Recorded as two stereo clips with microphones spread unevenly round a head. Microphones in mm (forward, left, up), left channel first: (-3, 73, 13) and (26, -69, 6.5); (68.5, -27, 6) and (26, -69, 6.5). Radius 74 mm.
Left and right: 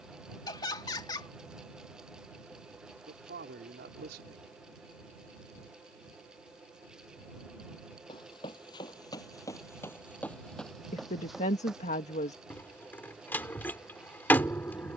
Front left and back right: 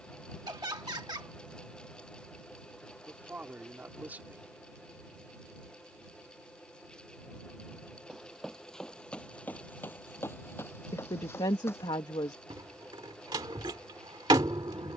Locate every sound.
0.5 s laughter: 165° left
3.1 s a man speaking: 75° right
8.1 s running footsteps: 145° left; by 11.9 s 5° left
10.9 s a woman speaking: 60° left
12.5 s a door slam: straight behind